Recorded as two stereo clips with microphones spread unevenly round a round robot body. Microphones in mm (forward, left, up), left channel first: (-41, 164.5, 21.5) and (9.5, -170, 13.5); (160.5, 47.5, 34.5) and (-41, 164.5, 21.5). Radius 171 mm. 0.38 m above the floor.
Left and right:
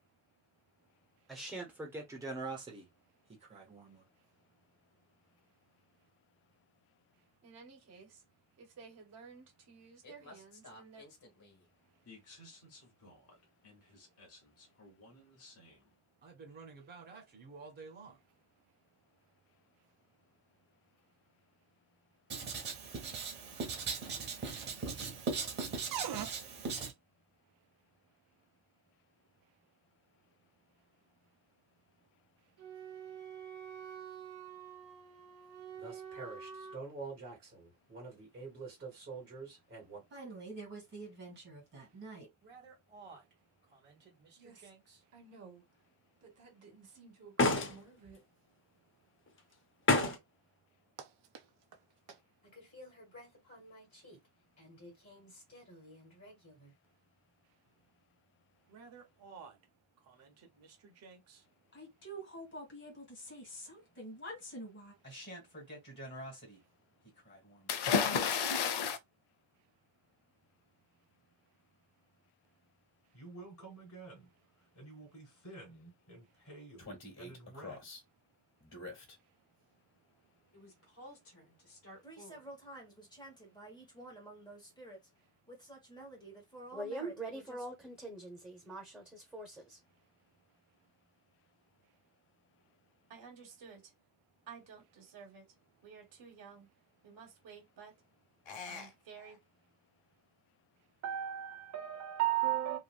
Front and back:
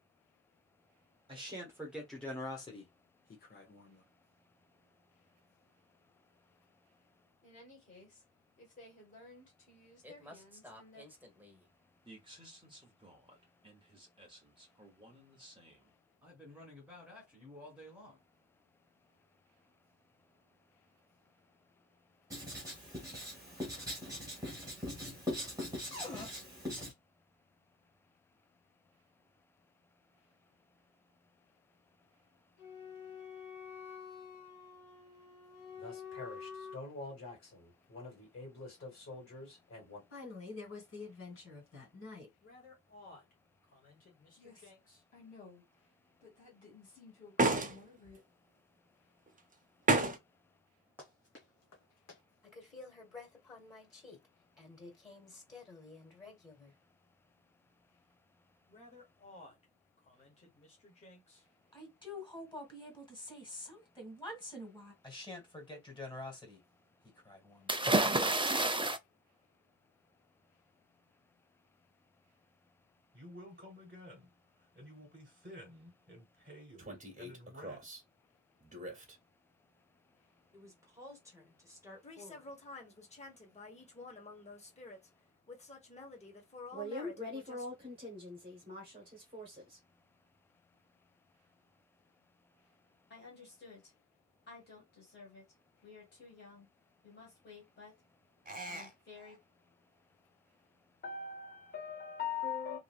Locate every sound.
1.3 s a man speaking: 170° right, 1.0 m; by 4.1 s 20° right, 1.3 m
7.4 s a woman speaking: 80° right, 1.5 m
10.0 s a man speaking: 70° left, 1.4 m
12.1 s a man speaking: 100° left, 1.0 m
16.2 s a man speaking: 130° right, 1.4 m
22.3 s writing: 135° right, 1.0 m
25.9 s a cupboard door: 105° right, 0.6 m
32.6 s a flute: 35° right, 1.9 m
35.8 s a man speaking: 40° right, 2 m
40.1 s a woman speaking: 35° right, 2 m
42.4 s a man speaking: 55° right, 1.6 m
44.4 s a woman speaking: 75° right, 1.8 m
47.4 s a door slam: 130° left, 0.6 m
51.0 s running footsteps: 125° right, 0.9 m; by 52.2 s 40° right, 1.7 m
52.4 s a woman speaking: 45° left, 1.9 m
58.7 s a man speaking: 85° right, 1.0 m
61.7 s a woman speaking: 40° left, 2 m
65.0 s a man speaking: 40° left, 1.9 m
67.7 s a splash: 80° left, 0.5 m
73.1 s a man speaking: 120° left, 1.7 m
76.8 s a man speaking: 110° left, 1.4 m
80.5 s a woman speaking: 85° left, 1.7 m
82.0 s a woman speaking: 25° left, 1.4 m
86.7 s a woman speaking: 165° right, 0.9 m
93.1 s a woman speaking: 80° right, 1.4 m
98.5 s a squeak: 95° left, 1.3 m
101.0 s a piano: 70° right, 0.6 m